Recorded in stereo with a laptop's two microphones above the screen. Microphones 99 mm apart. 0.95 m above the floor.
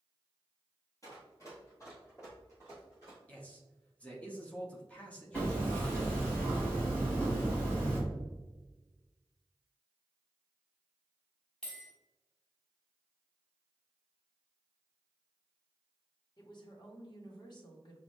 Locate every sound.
1.0 s running footsteps: 35° left (ahead or behind), 1.7 m; by 3.2 s 30° left (ahead or behind), 3.5 m
3.3 s a man speaking: 15° left (ahead or behind), 1.0 m
5.3 s hammering: 10° left (ahead or behind), 1.9 m
11.6 s a bell: 10° left (ahead or behind), 1.3 m
16.4 s a woman speaking: 45° left (ahead or behind), 1.5 m